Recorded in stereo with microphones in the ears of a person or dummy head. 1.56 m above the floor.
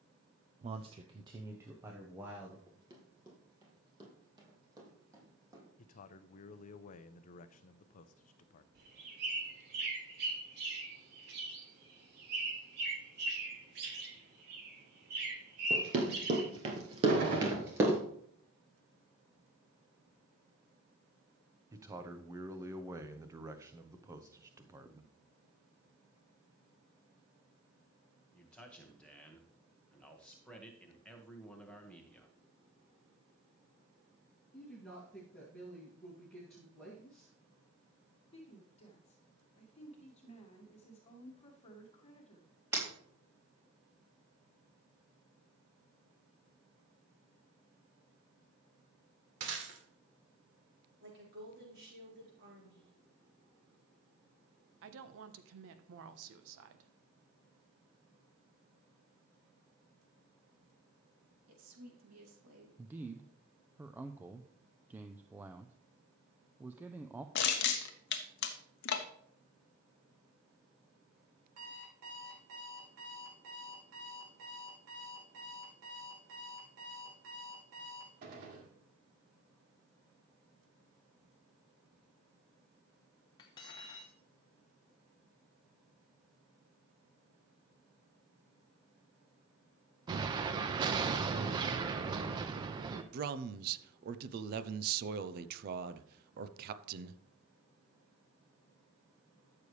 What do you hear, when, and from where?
0.6 s a man speaking: 30° right (ahead or behind), 0.5 m; by 2.6 s 10° right (ahead or behind), 1.5 m
2.7 s running footsteps: 25° right (ahead or behind), 2.5 m; by 5.7 s 20° right (ahead or behind), 5 m
5.8 s a man speaking: 40° left (ahead or behind), 0.6 m
8.8 s a bird: 55° right (ahead or behind), 3.5 m
15.7 s running footsteps: 45° right (ahead or behind), 2.5 m; by 18.0 s 15° right (ahead or behind), 1.6 m
17.1 s a gunshot: 60° right (ahead or behind), 4.5 m
21.7 s a man speaking: 15° right (ahead or behind), 1.0 m
28.3 s a man speaking: 5° left (ahead or behind), 1.6 m
34.5 s a woman speaking: 5° left (ahead or behind), 2.5 m
38.3 s a woman speaking: 30° left (ahead or behind), 1.9 m
42.7 s breaking glass: 15° right (ahead or behind), 3.5 m
49.4 s breaking glass: 60° right (ahead or behind), 2 m
51.0 s a woman speaking: 60° right (ahead or behind), 5 m
54.8 s a woman speaking: 70° right (ahead or behind), 1.0 m
61.5 s a woman speaking: 80° right, 3 m
62.8 s a man speaking: 10° right (ahead or behind), 0.6 m
67.3 s crushing: 60° left (ahead or behind), 0.9 m
71.6 s an alarm clock: 75° right (ahead or behind), 3 m
78.2 s a gunshot: 55° right (ahead or behind), 2 m
83.4 s cutlery clinking: 15° left (ahead or behind), 0.6 m
90.1 s an explosion: 25° right (ahead or behind), 0.8 m
93.1 s a man speaking: 55° right (ahead or behind), 0.7 m